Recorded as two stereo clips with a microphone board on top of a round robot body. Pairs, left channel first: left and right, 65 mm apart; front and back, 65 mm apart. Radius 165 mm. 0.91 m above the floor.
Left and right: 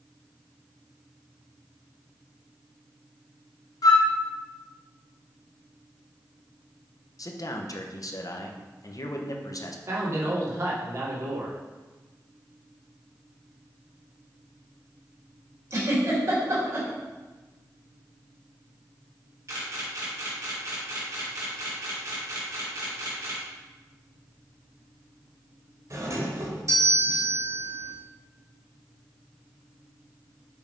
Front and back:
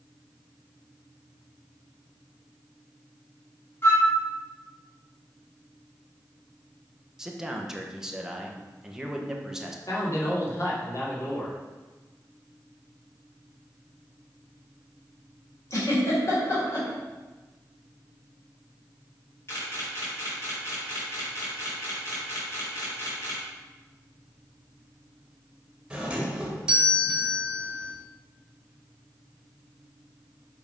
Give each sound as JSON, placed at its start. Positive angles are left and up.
{"t": 3.8, "sound": "a flute", "azimuth_deg": 60, "distance_m": 0.9}
{"t": 7.2, "sound": "a man speaking", "azimuth_deg": 100, "distance_m": 1.1}
{"t": 9.9, "sound": "a man speaking", "azimuth_deg": -45, "distance_m": 2.5}
{"t": 15.7, "sound": "a giggle", "azimuth_deg": -45, "distance_m": 3.0}
{"t": 19.5, "sound": "a camera shutter", "azimuth_deg": -50, "distance_m": 3.5}
{"t": 25.9, "sound": "a doorbell", "azimuth_deg": -105, "distance_m": 2.0}